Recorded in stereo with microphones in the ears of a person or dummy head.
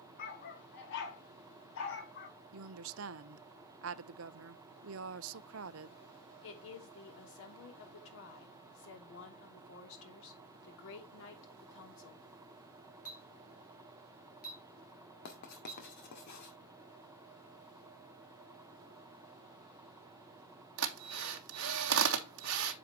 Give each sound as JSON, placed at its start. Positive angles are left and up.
{"t": 0.2, "sound": "a dog barking", "side_deg": 55, "distance_m": 2.5}
{"t": 2.5, "sound": "a woman speaking", "side_deg": -70, "distance_m": 0.6}
{"t": 6.4, "sound": "a woman speaking", "side_deg": 75, "distance_m": 2.5}
{"t": 13.1, "sound": "a clink", "side_deg": 45, "distance_m": 1.7}
{"t": 15.2, "sound": "writing", "side_deg": 55, "distance_m": 1.8}
{"t": 20.8, "sound": "a drill", "side_deg": -80, "distance_m": 1.1}